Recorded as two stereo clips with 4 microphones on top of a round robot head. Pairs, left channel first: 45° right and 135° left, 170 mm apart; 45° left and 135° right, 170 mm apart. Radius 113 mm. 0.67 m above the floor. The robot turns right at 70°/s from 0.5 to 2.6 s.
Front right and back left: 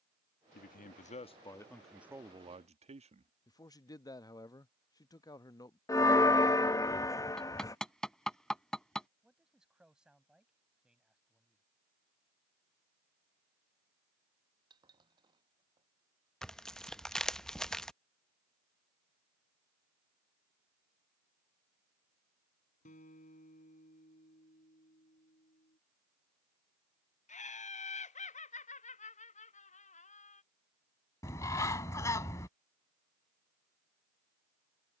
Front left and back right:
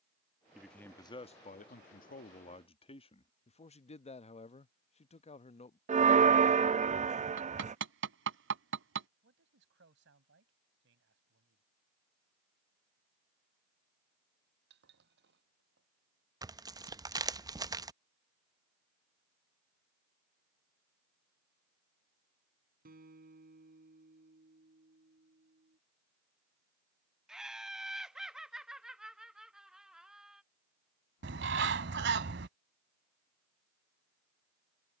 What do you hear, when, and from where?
0.6 s a man speaking: 50° right; by 3.3 s 95° left
3.5 s a man speaking: 15° left
5.9 s a bell: 110° right
7.4 s hammering: 135° right
9.2 s a man speaking: 140° right
14.7 s dishes clattering: 160° right
16.4 s tearing paper: 130° right
22.9 s a guitar: 95° right
27.3 s laughter: 50° right
31.2 s a bird: 120° right